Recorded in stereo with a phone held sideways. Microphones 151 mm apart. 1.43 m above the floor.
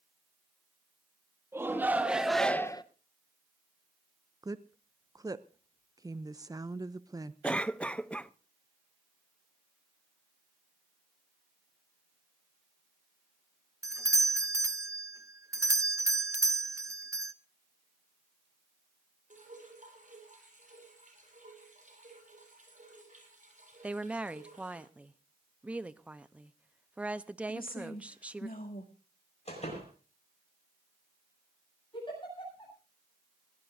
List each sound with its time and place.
1.5 s a shout: 15° right (ahead or behind), 2 m; by 2.8 s 30° left (ahead or behind), 0.8 m
4.4 s a woman speaking: 20° right (ahead or behind), 0.5 m
7.4 s a cough: 5° left (ahead or behind), 0.6 m
13.8 s a doorbell: 20° right (ahead or behind), 0.6 m
19.3 s dripping: 50° right (ahead or behind), 7 m
23.8 s a woman speaking: 10° right (ahead or behind), 0.7 m
27.5 s a woman speaking: 65° left (ahead or behind), 2.5 m
29.5 s a door slam: 40° left (ahead or behind), 7 m
31.9 s a giggle: 30° left (ahead or behind), 9 m